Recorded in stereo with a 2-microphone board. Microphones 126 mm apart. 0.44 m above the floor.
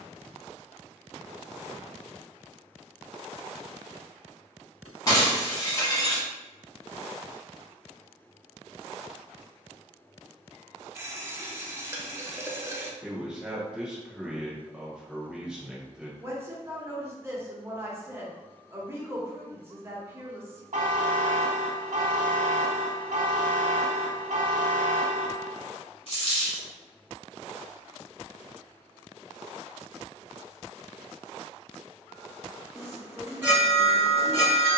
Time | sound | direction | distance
5.1 | breaking glass | 30° left (ahead or behind) | 1.8 m
10.9 | a running tap | 20° right (ahead or behind) | 0.5 m
13.0 | a man speaking | 5° right (ahead or behind) | 1.1 m
16.2 | a woman speaking | 20° right (ahead or behind) | 1.0 m
20.7 | a buzzer | 75° right (ahead or behind) | 0.7 m
26.1 | a dropped coin | 50° left (ahead or behind) | 1.3 m
32.8 | a chime | 15° right (ahead or behind) | 1.7 m